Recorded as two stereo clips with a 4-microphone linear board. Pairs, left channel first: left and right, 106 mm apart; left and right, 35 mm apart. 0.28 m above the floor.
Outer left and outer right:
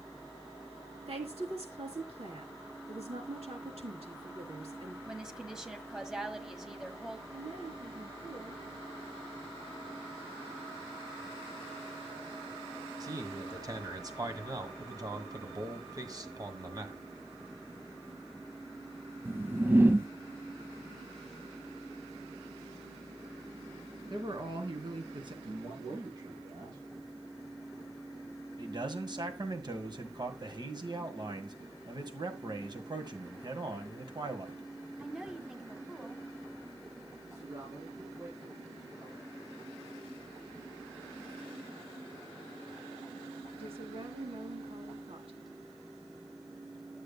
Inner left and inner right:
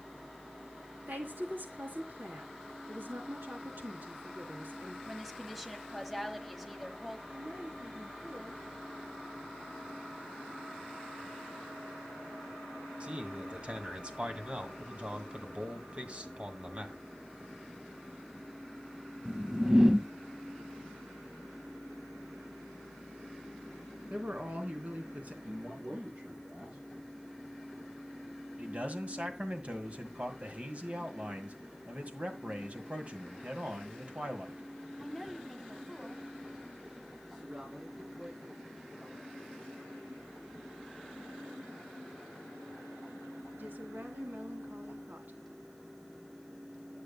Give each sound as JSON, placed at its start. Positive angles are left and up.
{"t": 1.1, "sound": "a woman speaking", "side_deg": -75, "distance_m": 3.5}
{"t": 5.0, "sound": "a woman speaking", "side_deg": -5, "distance_m": 1.4}
{"t": 7.3, "sound": "a woman speaking", "side_deg": -70, "distance_m": 3.5}
{"t": 13.0, "sound": "a man speaking", "side_deg": -35, "distance_m": 1.8}
{"t": 19.2, "sound": "a whoosh", "side_deg": -20, "distance_m": 0.6}
{"t": 24.1, "sound": "a woman speaking", "side_deg": -50, "distance_m": 2.5}
{"t": 25.4, "sound": "a man speaking", "side_deg": -45, "distance_m": 8.5}
{"t": 28.6, "sound": "a man speaking", "side_deg": -45, "distance_m": 2.0}
{"t": 35.0, "sound": "a woman speaking", "side_deg": -5, "distance_m": 1.9}
{"t": 37.2, "sound": "a man speaking", "side_deg": -25, "distance_m": 5.0}
{"t": 43.6, "sound": "a woman speaking", "side_deg": -65, "distance_m": 2.0}